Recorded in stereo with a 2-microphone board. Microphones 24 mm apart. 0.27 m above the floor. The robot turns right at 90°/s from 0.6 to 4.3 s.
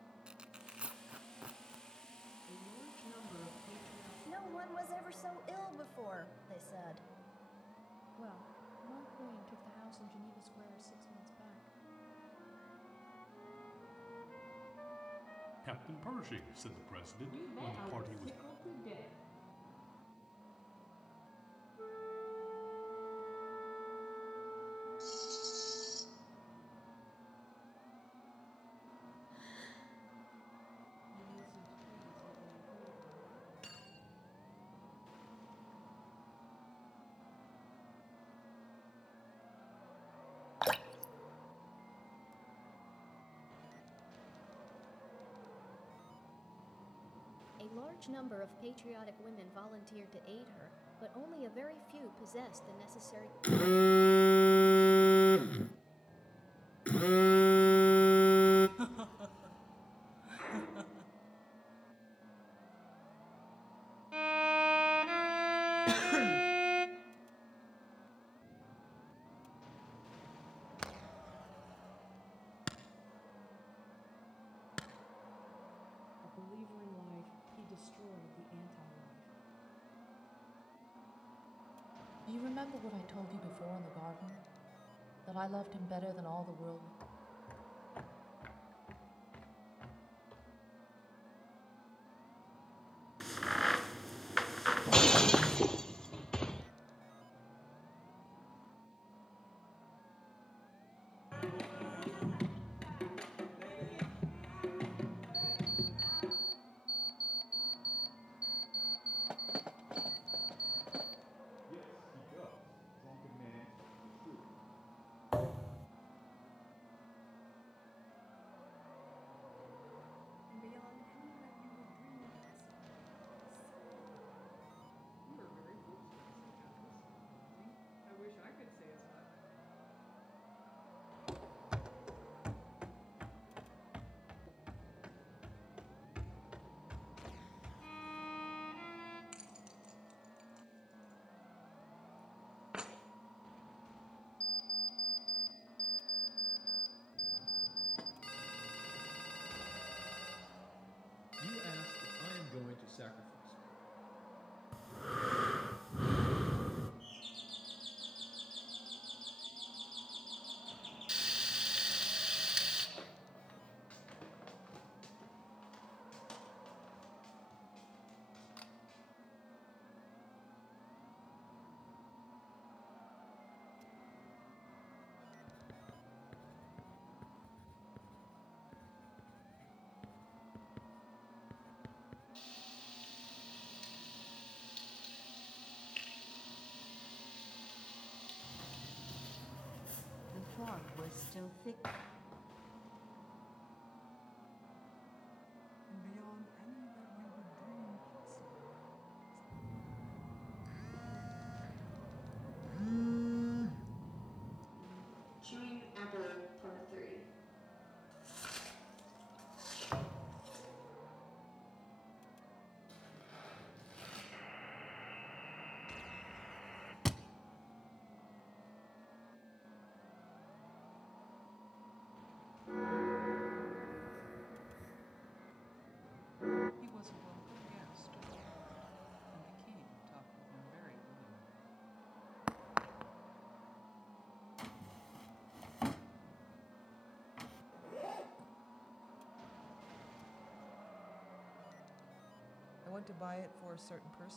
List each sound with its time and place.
0.3 s tearing paper: 45° right (ahead or behind), 1.2 m; by 1.8 s 20° right (ahead or behind), 1.2 m
2.5 s a woman speaking: 25° left, 3 m; by 4.2 s straight behind, 3 m
4.2 s a woman speaking: 20° left (ahead or behind), 1.3 m; by 7.1 s 25° left (ahead or behind), 1.3 m
8.2 s a woman speaking: centre (ahead or behind), 1.4 m
11.8 s a flute: 60° left (ahead or behind), 2.5 m
15.6 s a man speaking: 10° left (ahead or behind), 2 m
17.3 s a woman speaking: 60° left (ahead or behind), 3 m
21.8 s a flute: 75° left (ahead or behind), 4 m
25.0 s a rattle: centre (ahead or behind), 1.5 m
29.3 s a gasp: 55° left (ahead or behind), 8 m
31.1 s a woman speaking: 25° right (ahead or behind), 5 m
33.6 s cutlery clinking: 35° left (ahead or behind), 4.5 m
40.6 s dripping: 20° left (ahead or behind), 0.6 m
47.6 s a woman speaking: 15° left (ahead or behind), 0.9 m
53.4 s a phone buzzing: 85° left, 0.7 m
58.8 s laughter: 45° right (ahead or behind), 1.5 m
60.4 s a clunk: 55° left (ahead or behind), 3.5 m
64.1 s a violin: 40° right (ahead or behind), 1.1 m
65.9 s a cough: 30° left (ahead or behind), 1.6 m
70.8 s hammering: 45° left (ahead or behind), 1.5 m
76.2 s a woman speaking: 15° right (ahead or behind), 5 m
82.3 s a woman speaking: 35° right (ahead or behind), 1.6 m
87.0 s footsteps: 70° left (ahead or behind), 0.8 m
93.2 s a crack: 5° left (ahead or behind), 1.0 m
94.9 s breaking glass: 30° left (ahead or behind), 0.7 m
101.3 s singing: 45° left (ahead or behind), 2.5 m
105.3 s an alarm clock: 50° right (ahead or behind), 0.5 m
111.7 s a man speaking: 70° left (ahead or behind), 5 m
115.3 s a thud: 5° right (ahead or behind), 1.2 m
120.5 s a woman speaking: 30° right (ahead or behind), 1.8 m
125.3 s a woman speaking: 75° left (ahead or behind), 4.5 m
131.3 s running footsteps: 35° right (ahead or behind), 0.5 m; by 137.7 s 55° right (ahead or behind), 4 m
137.8 s a violin: 50° left (ahead or behind), 3 m
139.3 s keys jangling: 35° right (ahead or behind), 2.5 m
144.4 s an alarm clock: 45° left (ahead or behind), 1.3 m
148.2 s a ringtone: 65° left (ahead or behind), 4 m
151.4 s a man speaking: 60° left (ahead or behind), 4 m
154.7 s breathing: 5° left (ahead or behind), 2.5 m
157.0 s a doorbell: 20° left (ahead or behind), 6 m
161.1 s frying: 30° right (ahead or behind), 2 m
163.0 s footsteps: 60° left (ahead or behind), 1.7 m; by 169.0 s 35° left (ahead or behind), 9 m
168.6 s a camera shutter: 70° left (ahead or behind), 1.3 m
175.5 s writing: 75° left (ahead or behind), 1.2 m
182.3 s frying: 40° left (ahead or behind), 4.5 m
188.4 s writing: 65° left (ahead or behind), 4.5 m
190.3 s a woman speaking: 50° left (ahead or behind), 1.5 m
191.8 s a door slam: 70° left (ahead or behind), 6.5 m
195.9 s a woman speaking: 25° left (ahead or behind), 2.5 m
199.5 s a phone buzzing: 10° right (ahead or behind), 1.5 m
204.8 s chewing: 30° left (ahead or behind), 4 m
209.9 s a thud: 45° right (ahead or behind), 0.6 m
212.9 s tearing paper: 55° left (ahead or behind), 8 m
214.3 s a buzzer: 20° left (ahead or behind), 1.6 m
217.1 s a thud: 10° left (ahead or behind), 0.8 m
222.7 s a bell: 5° right (ahead or behind), 0.7 m
226.8 s a woman speaking: 40° right (ahead or behind), 1.7 m
232.5 s a crack: 60° right (ahead or behind), 0.6 m
234.6 s a drawer: 15° left (ahead or behind), 0.8 m
237.7 s a zipper: 50° left (ahead or behind), 3 m
242.8 s a woman speaking: 5° left (ahead or behind), 1.0 m